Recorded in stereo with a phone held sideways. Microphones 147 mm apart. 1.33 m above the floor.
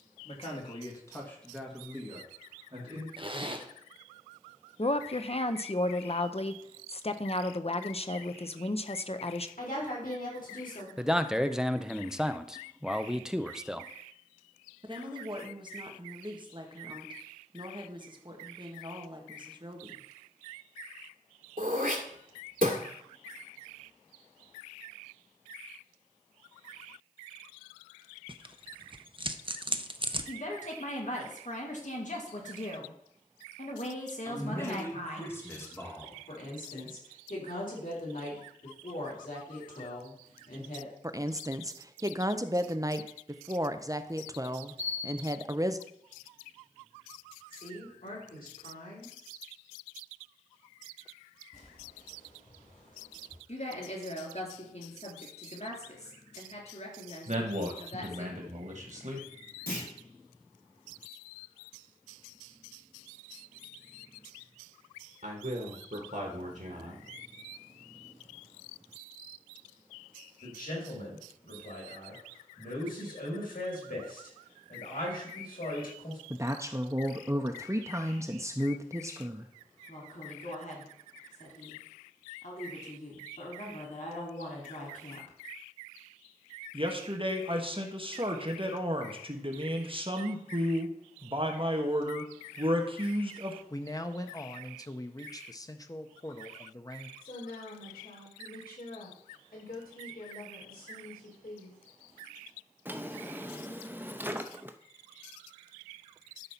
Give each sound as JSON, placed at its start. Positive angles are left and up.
{"t": 0.2, "sound": "a man speaking", "side_deg": 50, "distance_m": 2.5}
{"t": 3.2, "sound": "a zipper", "side_deg": -35, "distance_m": 0.9}
{"t": 4.8, "sound": "a woman speaking", "side_deg": 45, "distance_m": 0.6}
{"t": 9.6, "sound": "a woman speaking", "side_deg": 75, "distance_m": 4.5}
{"t": 11.0, "sound": "a man speaking", "side_deg": -5, "distance_m": 0.6}
{"t": 14.8, "sound": "a woman speaking", "side_deg": -30, "distance_m": 1.5}
{"t": 21.6, "sound": "throat clearing", "side_deg": -70, "distance_m": 1.8}
{"t": 28.3, "sound": "tearing paper", "side_deg": -35, "distance_m": 0.5}
{"t": 30.3, "sound": "a woman speaking", "side_deg": 55, "distance_m": 2.0}
{"t": 34.2, "sound": "a man speaking", "side_deg": 15, "distance_m": 2.5}
{"t": 36.3, "sound": "a woman speaking", "side_deg": 70, "distance_m": 4.0}
{"t": 41.0, "sound": "a woman speaking", "side_deg": -25, "distance_m": 0.6}
{"t": 44.8, "sound": "a bell", "side_deg": 60, "distance_m": 5.0}
{"t": 47.5, "sound": "a woman speaking", "side_deg": 75, "distance_m": 5.5}
{"t": 51.5, "sound": "footsteps", "side_deg": 60, "distance_m": 5.5}
{"t": 53.5, "sound": "a woman speaking", "side_deg": 50, "distance_m": 3.5}
{"t": 57.3, "sound": "a man speaking", "side_deg": -55, "distance_m": 1.3}
{"t": 59.7, "sound": "a clunk", "side_deg": 80, "distance_m": 3.5}
{"t": 65.2, "sound": "a man speaking", "side_deg": -80, "distance_m": 1.5}
{"t": 70.4, "sound": "a man speaking", "side_deg": 85, "distance_m": 5.0}
{"t": 76.3, "sound": "a woman speaking", "side_deg": -20, "distance_m": 0.6}
{"t": 79.9, "sound": "a woman speaking", "side_deg": 60, "distance_m": 3.5}
{"t": 86.7, "sound": "a man speaking", "side_deg": -35, "distance_m": 1.3}
{"t": 93.7, "sound": "a man speaking", "side_deg": 25, "distance_m": 0.7}
{"t": 97.2, "sound": "a woman speaking", "side_deg": 90, "distance_m": 4.0}
{"t": 102.8, "sound": "a drawer", "side_deg": -15, "distance_m": 0.6}